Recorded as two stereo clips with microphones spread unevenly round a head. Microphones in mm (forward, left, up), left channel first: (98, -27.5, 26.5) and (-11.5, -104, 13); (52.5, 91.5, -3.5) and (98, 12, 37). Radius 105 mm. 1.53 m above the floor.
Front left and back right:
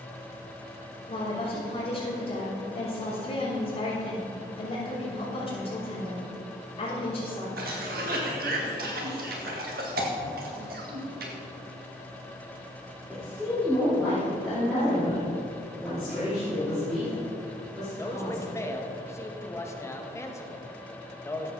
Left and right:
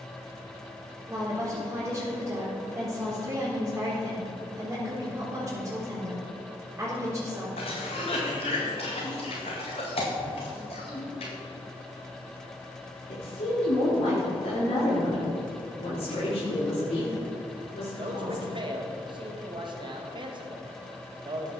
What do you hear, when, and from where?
1.1 s a woman speaking: 5° right, 4 m
7.6 s a cough: 175° left, 1.8 m
13.1 s a woman speaking: 130° left, 4 m
18.0 s a man speaking: 35° right, 1.9 m